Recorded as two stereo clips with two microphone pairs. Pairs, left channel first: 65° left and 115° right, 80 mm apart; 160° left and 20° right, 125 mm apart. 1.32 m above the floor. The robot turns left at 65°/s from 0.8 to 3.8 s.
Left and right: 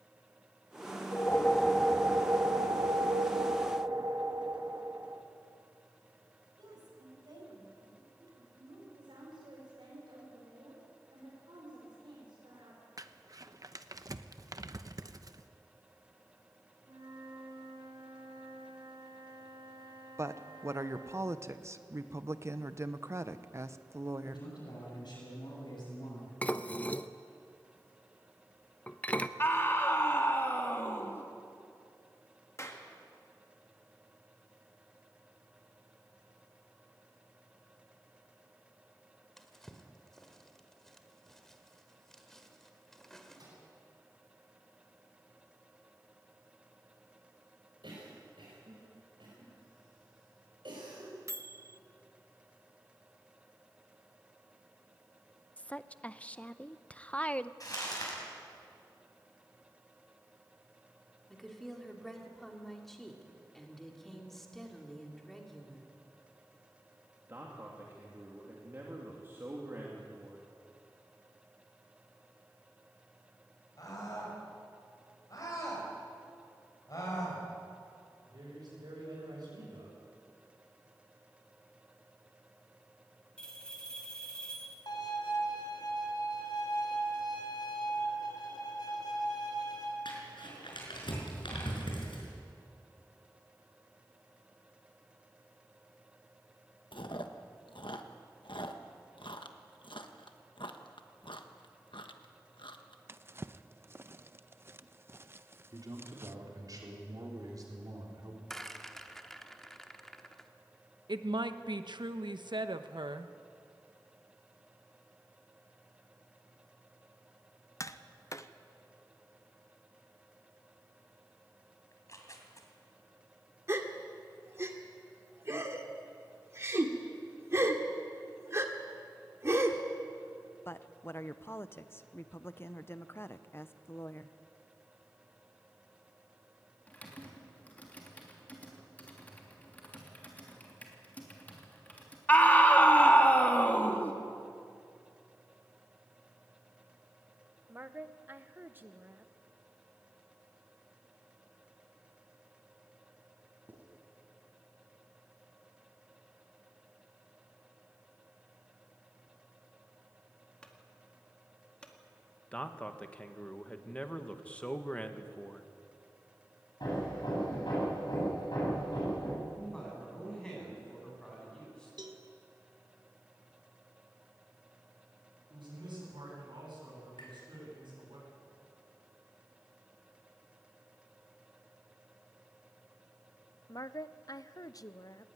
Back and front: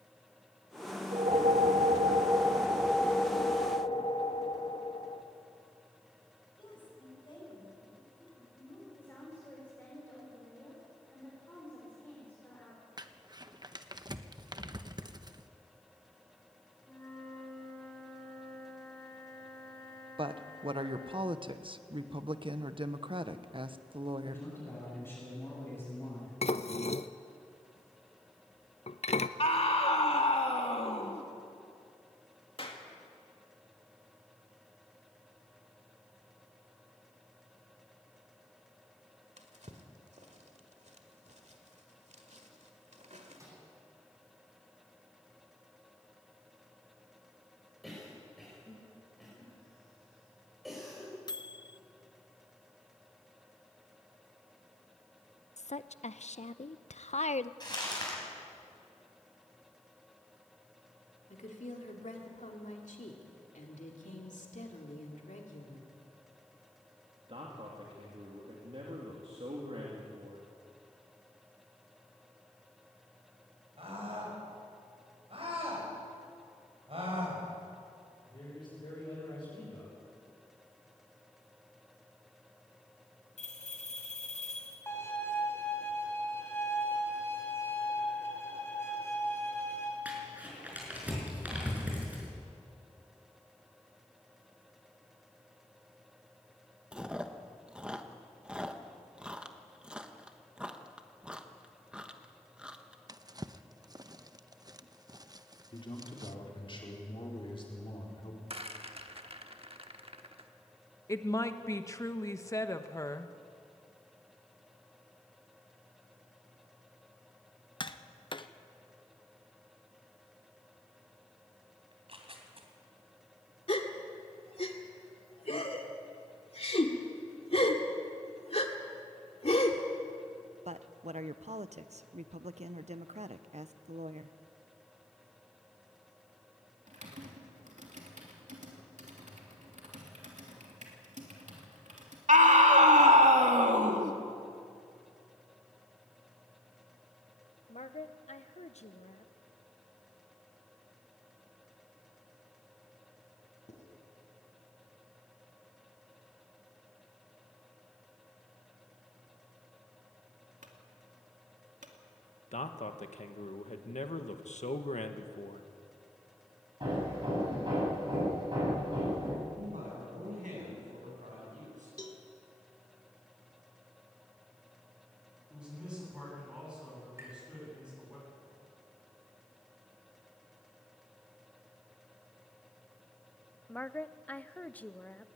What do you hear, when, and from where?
1.1 s a whoosh: 10° left, 1.5 m; by 5.2 s 165° right, 1.5 m
6.6 s a woman speaking: 150° right, 7.5 m
9.0 s a woman speaking: 125° right, 5 m
13.0 s crumpling: 75° right, 0.8 m
16.9 s a flute: 120° right, 8 m
20.2 s a woman speaking: 65° right, 0.9 m
24.2 s a man speaking: 90° left, 8 m
26.4 s dishes clattering: 135° left, 0.7 m
29.4 s a scream: 125° left, 3 m
32.6 s a clap: 115° left, 2 m
39.4 s a drawer: 20° right, 1.8 m
43.4 s a microwave: 85° right, 9 m
47.8 s a cough: 110° right, 5 m
51.3 s a microwave: 160° right, 0.6 m
55.6 s a woman speaking: 135° left, 0.6 m
57.6 s crumpling: 105° left, 6.5 m
61.3 s a woman speaking: 150° left, 3 m
67.3 s a man speaking: 60° right, 2.5 m
73.8 s a scream: 20° left, 8.5 m
78.3 s a man speaking: 145° right, 7.5 m
83.4 s a bell: 140° left, 4.5 m
84.9 s a violin: 90° left, 4 m
90.0 s crumpling: 55° left, 5.5 m
96.9 s chewing: 60° left, 1.2 m
103.1 s a drawer: 70° right, 0.5 m
105.7 s a man speaking: 155° right, 4.5 m
108.5 s a rattle: 20° right, 1.1 m
111.1 s a woman speaking: 140° right, 1.1 m
117.8 s tapping: 110° left, 0.8 m
121.9 s tearing paper: 20° left, 3 m
123.7 s a gasp: 170° right, 1.8 m
130.7 s a woman speaking: 5° left, 0.7 m
136.9 s typing on a keyboard: 5° right, 3 m
142.3 s a scream: 5° right, 2.5 m
147.7 s a woman speaking: straight behind, 1.1 m
153.7 s writing: 175° left, 4 m
160.6 s a clunk: 15° right, 1.9 m
162.5 s a man speaking: 135° left, 1.4 m
166.8 s hammering: 30° left, 9 m
169.4 s a man speaking: 15° right, 9 m
172.0 s a cowbell: 145° right, 1.7 m
175.5 s a man speaking: 105° right, 9.5 m
177.2 s tapping: 45° left, 5 m
183.7 s a woman speaking: 85° left, 0.6 m